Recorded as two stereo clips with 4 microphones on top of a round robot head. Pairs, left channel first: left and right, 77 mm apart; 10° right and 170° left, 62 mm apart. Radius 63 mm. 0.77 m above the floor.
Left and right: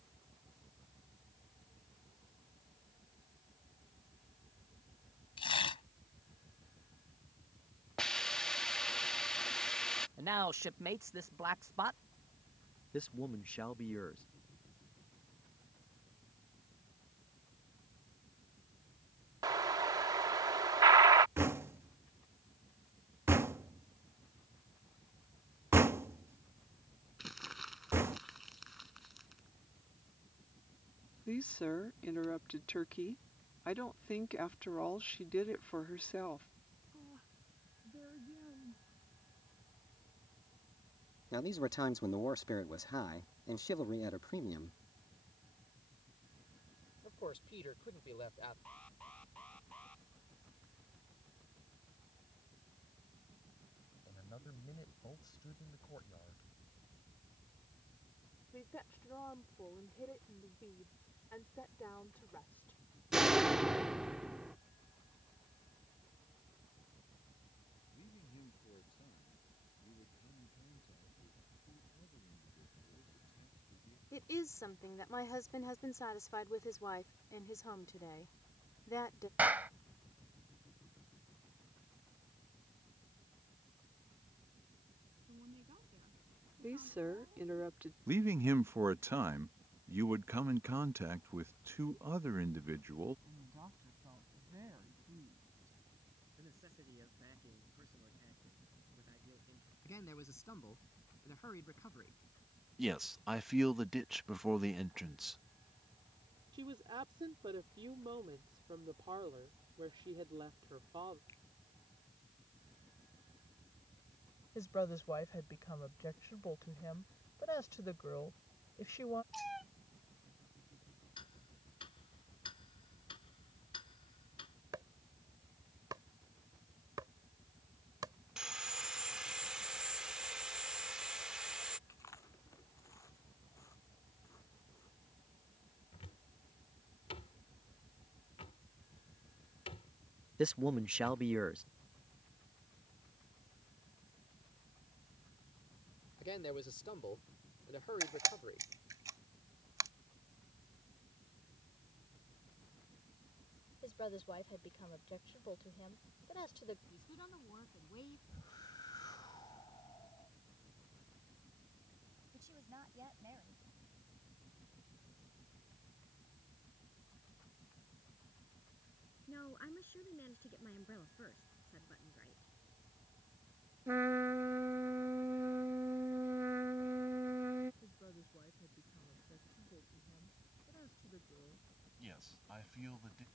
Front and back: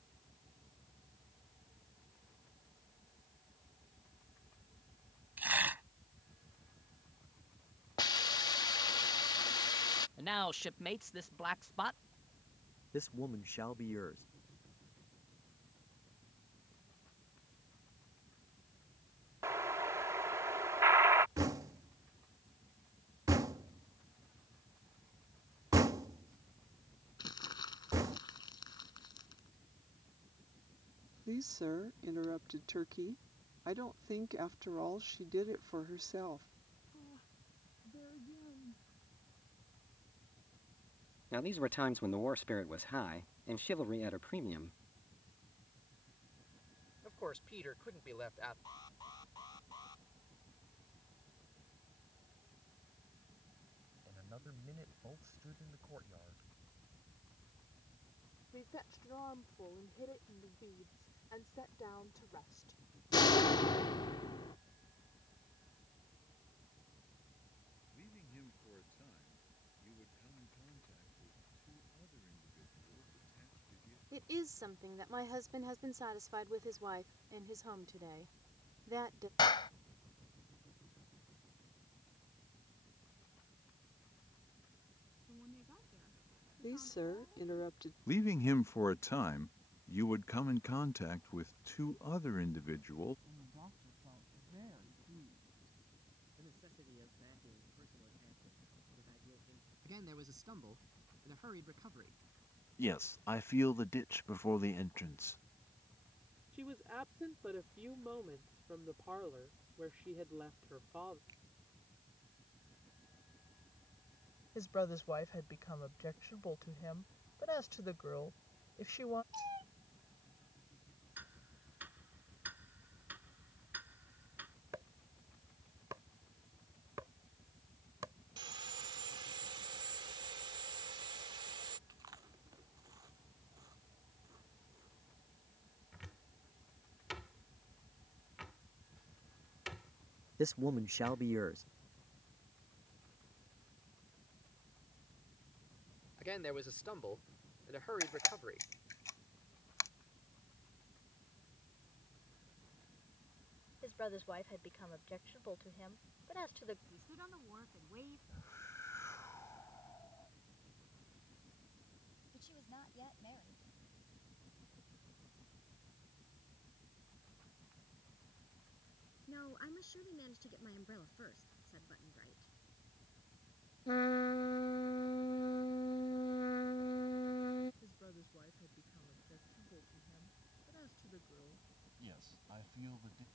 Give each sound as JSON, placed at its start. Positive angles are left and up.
{"t": 5.4, "sound": "tearing paper", "azimuth_deg": 110}
{"t": 8.0, "sound": "a hiss", "azimuth_deg": 5}
{"t": 10.2, "sound": "a man speaking", "azimuth_deg": -100}
{"t": 12.9, "sound": "a man speaking", "azimuth_deg": 20}
{"t": 19.4, "sound": "an explosion", "azimuth_deg": -135}
{"t": 21.4, "sound": "knocking", "azimuth_deg": -150}
{"t": 27.2, "sound": "crumpling", "azimuth_deg": 0}
{"t": 31.3, "sound": "a woman speaking", "azimuth_deg": 165}
{"t": 36.9, "sound": "a woman speaking", "azimuth_deg": -10}
{"t": 41.3, "sound": "a man speaking", "azimuth_deg": 50}
{"t": 47.0, "sound": "a man speaking", "azimuth_deg": 70}
{"t": 48.6, "sound": "an alarm", "azimuth_deg": 10}
{"t": 54.0, "sound": "a man speaking", "azimuth_deg": 125}
{"t": 58.5, "sound": "a woman speaking", "azimuth_deg": 20}
{"t": 63.1, "sound": "a door slam", "azimuth_deg": -5}
{"t": 67.9, "sound": "a man speaking", "azimuth_deg": 60}
{"t": 74.1, "sound": "a woman speaking", "azimuth_deg": 140}
{"t": 79.4, "sound": "a clap", "azimuth_deg": -15}
{"t": 85.3, "sound": "a woman speaking", "azimuth_deg": -105}
{"t": 86.6, "sound": "a woman speaking", "azimuth_deg": -20}
{"t": 88.1, "sound": "a man speaking", "azimuth_deg": -40}
{"t": 93.2, "sound": "a woman speaking", "azimuth_deg": -145}
{"t": 96.4, "sound": "a man speaking", "azimuth_deg": -140}
{"t": 99.8, "sound": "a man speaking", "azimuth_deg": 145}
{"t": 102.8, "sound": "a man speaking", "azimuth_deg": -5}
{"t": 106.5, "sound": "a woman speaking", "azimuth_deg": -110}
{"t": 111.3, "sound": "a finger snap", "azimuth_deg": 145}
{"t": 114.5, "sound": "a woman speaking", "azimuth_deg": 30}
{"t": 119.3, "sound": "a cat meowing", "azimuth_deg": 180}
{"t": 121.2, "sound": "ticking", "azimuth_deg": 110}
{"t": 124.7, "sound": "chopping", "azimuth_deg": -135}
{"t": 128.4, "sound": "sawing", "azimuth_deg": -170}
{"t": 131.9, "sound": "chewing", "azimuth_deg": 145}
{"t": 135.9, "sound": "a cupboard door", "azimuth_deg": 85}
{"t": 140.4, "sound": "a man speaking", "azimuth_deg": -165}
{"t": 146.2, "sound": "a man speaking", "azimuth_deg": 60}
{"t": 148.0, "sound": "a camera shutter", "azimuth_deg": -45}
{"t": 153.8, "sound": "a woman speaking", "azimuth_deg": 55}
{"t": 156.9, "sound": "a woman speaking", "azimuth_deg": 115}
{"t": 158.3, "sound": "a whoosh", "azimuth_deg": 40}
{"t": 162.3, "sound": "a woman speaking", "azimuth_deg": -30}
{"t": 169.3, "sound": "a woman speaking", "azimuth_deg": 20}
{"t": 173.9, "sound": "a trumpet", "azimuth_deg": -20}
{"t": 177.8, "sound": "a woman speaking", "azimuth_deg": 30}
{"t": 182.0, "sound": "a man speaking", "azimuth_deg": -175}